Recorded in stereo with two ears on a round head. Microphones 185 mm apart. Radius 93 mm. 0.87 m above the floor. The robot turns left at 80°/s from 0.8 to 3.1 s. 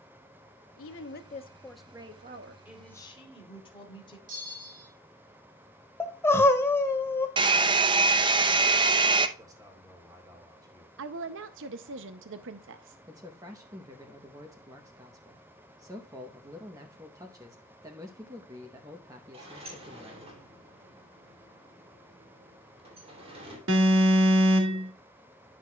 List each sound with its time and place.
0.8 s a woman speaking: 80° left, 1.0 m; by 2.5 s 60° right, 1.0 m
2.6 s a man speaking: 170° right, 2.5 m; by 4.2 s 155° left, 2.5 m
4.3 s a bell: 45° right (ahead or behind), 6 m
6.0 s crying: 10° left (ahead or behind), 1.1 m
7.4 s a hair dryer: 25° right (ahead or behind), 0.7 m
9.4 s a man speaking: 15° right (ahead or behind), 1.9 m
11.0 s a woman speaking: 65° right (ahead or behind), 0.6 m
13.1 s a man speaking: 15° right (ahead or behind), 0.8 m
19.3 s a sliding door: 30° right (ahead or behind), 3 m
23.7 s an alarm: 60° right (ahead or behind), 1.6 m